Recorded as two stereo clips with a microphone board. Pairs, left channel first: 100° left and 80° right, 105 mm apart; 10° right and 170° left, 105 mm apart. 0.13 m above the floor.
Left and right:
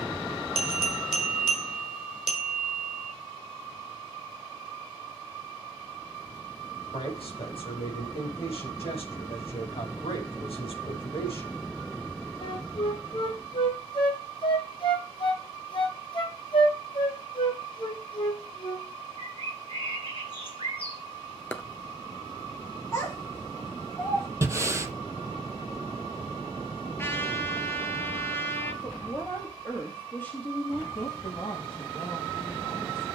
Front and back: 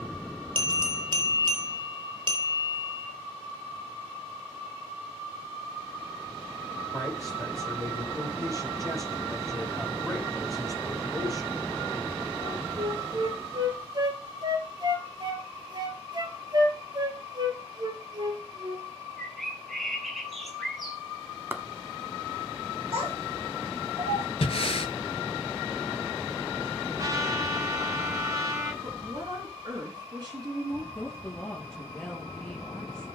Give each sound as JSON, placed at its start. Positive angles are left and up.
{"t": 0.6, "sound": "a bell", "azimuth_deg": -165, "distance_m": 4.0}
{"t": 6.9, "sound": "a man speaking", "azimuth_deg": 110, "distance_m": 5.5}
{"t": 12.4, "sound": "a flute", "azimuth_deg": 130, "distance_m": 1.7}
{"t": 19.2, "sound": "a bird", "azimuth_deg": 80, "distance_m": 3.5}
{"t": 21.5, "sound": "a clap", "azimuth_deg": 140, "distance_m": 0.9}
{"t": 22.9, "sound": "a child speaking", "azimuth_deg": 160, "distance_m": 7.0}
{"t": 24.4, "sound": "breathing", "azimuth_deg": -20, "distance_m": 0.8}
{"t": 27.0, "sound": "a trumpet", "azimuth_deg": 145, "distance_m": 1.4}
{"t": 28.8, "sound": "a woman speaking", "azimuth_deg": 160, "distance_m": 2.0}
{"t": 30.9, "sound": "a woman speaking", "azimuth_deg": 70, "distance_m": 3.0}